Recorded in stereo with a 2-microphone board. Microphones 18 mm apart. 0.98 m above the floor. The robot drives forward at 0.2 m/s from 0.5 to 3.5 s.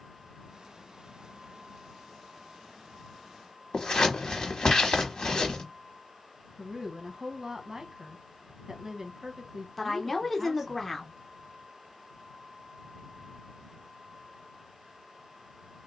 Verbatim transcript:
Peru and a whole lot like her that live in perfectly But I know it is houses. in the ground.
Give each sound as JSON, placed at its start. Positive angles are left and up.
{"t": 3.7, "sound": "scissors", "side_deg": 45, "distance_m": 1.1}
{"t": 6.6, "sound": "a woman speaking", "side_deg": -30, "distance_m": 0.7}
{"t": 9.8, "sound": "a woman speaking", "side_deg": 10, "distance_m": 0.8}